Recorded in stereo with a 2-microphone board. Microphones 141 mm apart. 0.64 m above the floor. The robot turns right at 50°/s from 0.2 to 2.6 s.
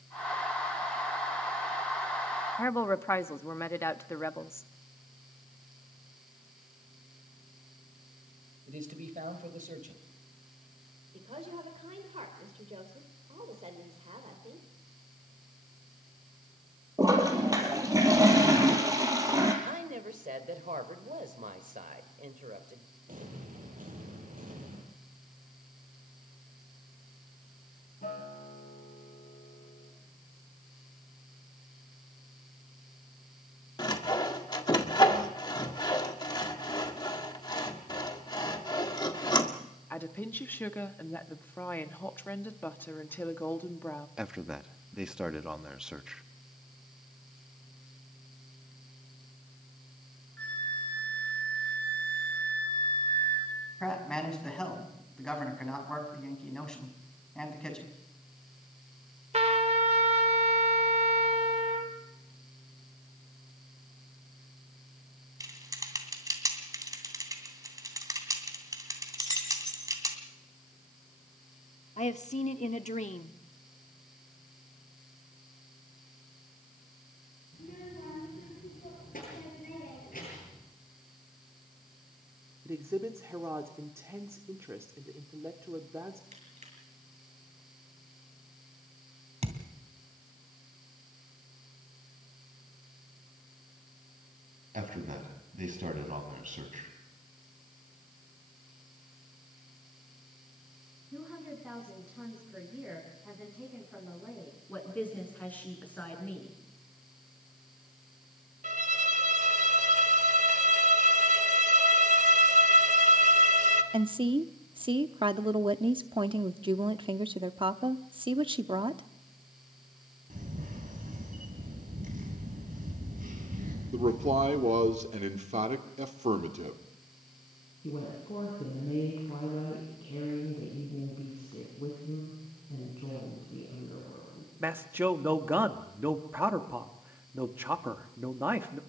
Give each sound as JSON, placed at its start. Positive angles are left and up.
{"t": 2.6, "sound": "a woman speaking", "side_deg": 20, "distance_m": 0.8}
{"t": 8.7, "sound": "a man speaking", "side_deg": -70, "distance_m": 3.0}
{"t": 11.1, "sound": "a woman speaking", "side_deg": -50, "distance_m": 3.0}
{"t": 17.0, "sound": "a toilet flushing", "side_deg": -25, "distance_m": 3.5}
{"t": 19.6, "sound": "a woman speaking", "side_deg": -70, "distance_m": 2.0}
{"t": 23.1, "sound": "an explosion", "side_deg": -75, "distance_m": 6.5}
{"t": 28.0, "sound": "a guitar", "side_deg": 90, "distance_m": 9.0}
{"t": 33.8, "sound": "sawing", "side_deg": 30, "distance_m": 1.8}
{"t": 39.9, "sound": "a woman speaking", "side_deg": 15, "distance_m": 1.1}
{"t": 44.2, "sound": "a man speaking", "side_deg": -5, "distance_m": 0.8}
{"t": 50.4, "sound": "a flute", "side_deg": 10, "distance_m": 2.5}
{"t": 53.8, "sound": "a man speaking", "side_deg": 5, "distance_m": 6.0}
{"t": 59.3, "sound": "a trumpet", "side_deg": -55, "distance_m": 2.5}
{"t": 65.4, "sound": "typing on a keyboard", "side_deg": -25, "distance_m": 2.5}
{"t": 69.2, "sound": "keys jangling", "side_deg": 30, "distance_m": 8.0}
{"t": 72.0, "sound": "a woman speaking", "side_deg": 55, "distance_m": 1.1}
{"t": 77.5, "sound": "a child speaking", "side_deg": 85, "distance_m": 10.0}
{"t": 82.7, "sound": "a woman speaking", "side_deg": -20, "distance_m": 1.5}
{"t": 86.3, "sound": "crushing", "side_deg": -55, "distance_m": 6.5}
{"t": 89.4, "sound": "a thud", "side_deg": -55, "distance_m": 2.5}
{"t": 94.7, "sound": "a man speaking", "side_deg": -70, "distance_m": 5.0}
{"t": 101.1, "sound": "a woman speaking", "side_deg": 0, "distance_m": 6.0}
{"t": 104.7, "sound": "a woman speaking", "side_deg": 10, "distance_m": 7.5}
{"t": 108.6, "sound": "a violin", "side_deg": -75, "distance_m": 1.5}
{"t": 113.9, "sound": "a woman speaking", "side_deg": -35, "distance_m": 0.8}
{"t": 120.3, "sound": "a camera shutter", "side_deg": -80, "distance_m": 4.5}
{"t": 123.9, "sound": "a man speaking", "side_deg": -55, "distance_m": 1.6}
{"t": 127.8, "sound": "a woman speaking", "side_deg": 45, "distance_m": 7.0}
{"t": 134.6, "sound": "a man speaking", "side_deg": -15, "distance_m": 1.3}